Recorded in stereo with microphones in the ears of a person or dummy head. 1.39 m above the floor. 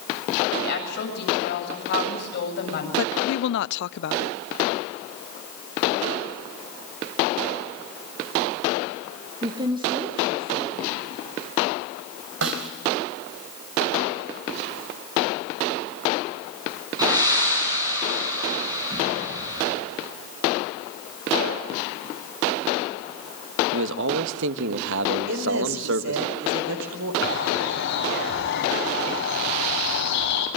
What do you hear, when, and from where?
0.6 s a woman speaking: 55° left (ahead or behind), 8 m
3.0 s a woman speaking: 60° left (ahead or behind), 0.5 m
9.4 s a woman speaking: 25° right (ahead or behind), 1.6 m
12.4 s a snare drum: 70° right (ahead or behind), 3.5 m
17.0 s breathing: 25° right (ahead or behind), 8.5 m
23.7 s a man speaking: 65° right (ahead or behind), 1.5 m
25.3 s a woman speaking: 80° right, 4.5 m
27.2 s a bird: 70° left (ahead or behind), 5.5 m